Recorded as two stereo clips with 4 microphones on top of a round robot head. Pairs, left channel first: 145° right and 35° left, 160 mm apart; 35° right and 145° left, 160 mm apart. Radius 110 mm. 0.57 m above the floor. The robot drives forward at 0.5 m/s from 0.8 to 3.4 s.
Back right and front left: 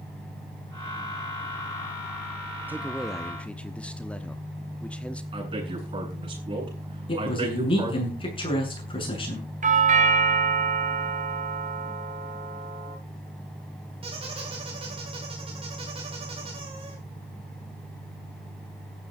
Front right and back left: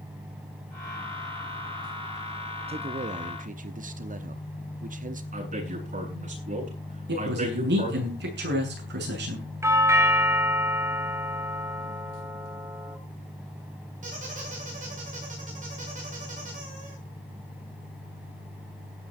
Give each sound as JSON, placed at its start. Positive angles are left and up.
{"t": 2.7, "sound": "a man speaking", "azimuth_deg": 110, "distance_m": 0.9}
{"t": 5.3, "sound": "a man speaking", "azimuth_deg": 100, "distance_m": 9.5}
{"t": 7.1, "sound": "a man speaking", "azimuth_deg": 160, "distance_m": 7.5}
{"t": 9.6, "sound": "a doorbell", "azimuth_deg": 70, "distance_m": 2.5}
{"t": 14.0, "sound": "a squeak", "azimuth_deg": 95, "distance_m": 5.5}